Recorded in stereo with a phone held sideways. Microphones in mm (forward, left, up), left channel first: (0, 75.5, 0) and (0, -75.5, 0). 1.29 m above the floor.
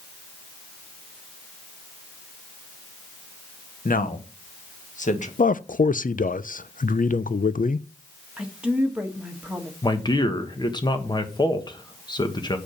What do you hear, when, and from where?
3.9 s a man speaking: 65° left (ahead or behind), 1.0 m; by 5.3 s 55° left (ahead or behind), 1.7 m
5.4 s a man speaking: 65° left (ahead or behind), 0.5 m
8.4 s a woman speaking: 10° right (ahead or behind), 1.8 m
9.8 s a man speaking: 30° left (ahead or behind), 1.4 m